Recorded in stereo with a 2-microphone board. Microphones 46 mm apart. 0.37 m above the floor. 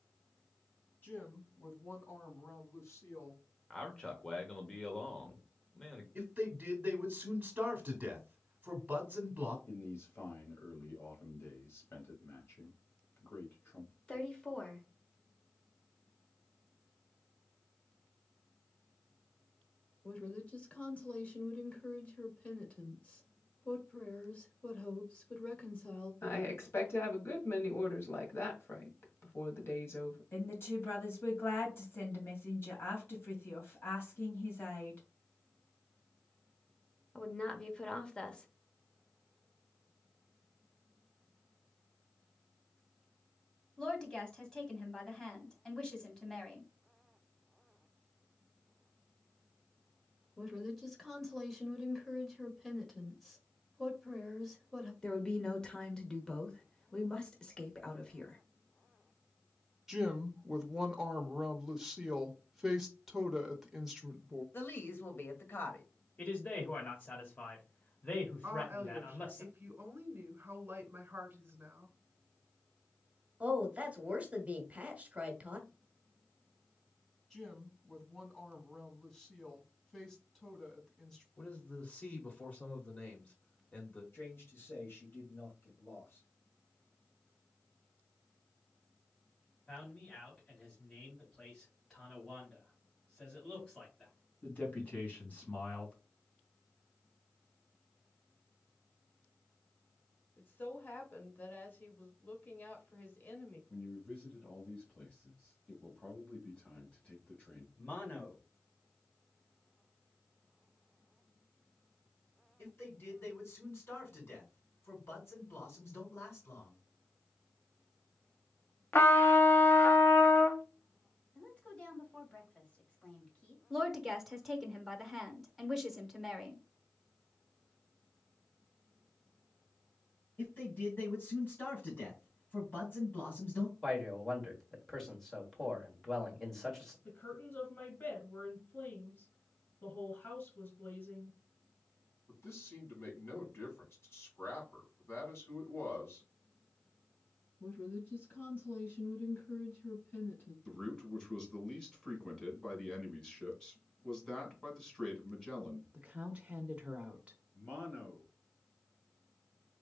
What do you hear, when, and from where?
1.0 s a woman speaking: 40° left (ahead or behind), 2 m; by 3.4 s 70° left (ahead or behind), 2.5 m
3.7 s a man speaking: 15° left (ahead or behind), 1.0 m
6.2 s a man speaking: 30° right (ahead or behind), 1.4 m
9.7 s a man speaking: 60° left (ahead or behind), 1.4 m
14.1 s a woman speaking: 20° left (ahead or behind), 1.4 m
20.0 s a woman speaking: 30° left (ahead or behind), 1.4 m
26.2 s a woman speaking: 60° left (ahead or behind), 1.8 m
30.3 s a woman speaking: 55° left (ahead or behind), 2.5 m
37.1 s a woman speaking: 20° left (ahead or behind), 0.8 m
43.8 s a woman speaking: 20° left (ahead or behind), 1.9 m
50.4 s a woman speaking: 5° left (ahead or behind), 1.6 m
55.0 s a woman speaking: 20° left (ahead or behind), 1.0 m
59.9 s a woman speaking: 5° right (ahead or behind), 0.8 m
64.5 s a woman speaking: 50° left (ahead or behind), 1.2 m
66.2 s a man speaking: 40° left (ahead or behind), 1.3 m
68.4 s a woman speaking: 45° right (ahead or behind), 1.5 m
73.4 s a woman speaking: 30° right (ahead or behind), 1.2 m
77.3 s a woman speaking: 15° left (ahead or behind), 3.5 m
81.4 s a man speaking: 30° left (ahead or behind), 1.7 m
84.1 s a man speaking: 55° left (ahead or behind), 2 m
89.7 s a man speaking: 20° left (ahead or behind), 3 m
94.4 s a man speaking: 35° left (ahead or behind), 2.5 m
100.4 s a woman speaking: 45° left (ahead or behind), 1.6 m
103.7 s a man speaking: 25° left (ahead or behind), 1.7 m
107.8 s a man speaking: 45° left (ahead or behind), 1.9 m
112.6 s a man speaking: 55° left (ahead or behind), 3.5 m
118.9 s a trumpet: 50° left (ahead or behind), 0.6 m
121.3 s a woman speaking: 30° left (ahead or behind), 2 m
123.7 s a woman speaking: centre (ahead or behind), 0.9 m
130.4 s a man speaking: 45° left (ahead or behind), 2.5 m
133.8 s a man speaking: 10° left (ahead or behind), 1.6 m
137.1 s a woman speaking: 40° left (ahead or behind), 2 m
142.3 s a man speaking: 55° left (ahead or behind), 3 m
147.6 s a woman speaking: 45° left (ahead or behind), 2.5 m
150.7 s a man speaking: 20° left (ahead or behind), 2.5 m
155.9 s a woman speaking: 25° right (ahead or behind), 0.8 m
157.5 s a man speaking: 45° left (ahead or behind), 2 m